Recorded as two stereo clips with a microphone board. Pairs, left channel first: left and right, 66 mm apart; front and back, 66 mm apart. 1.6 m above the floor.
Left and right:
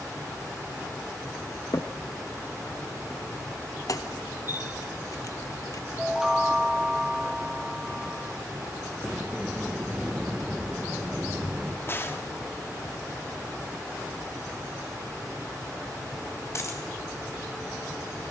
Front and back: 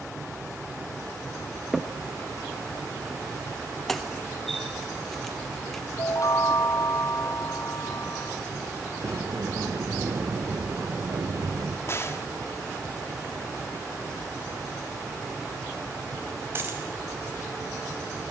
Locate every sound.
1.7 s a crack: 85° left, 1.3 m
6.0 s a chime: 5° right, 0.7 m
9.0 s a sliding door: 165° right, 1.2 m
11.9 s a crack: 40° left, 1.7 m
16.6 s a dropped coin: 130° left, 3 m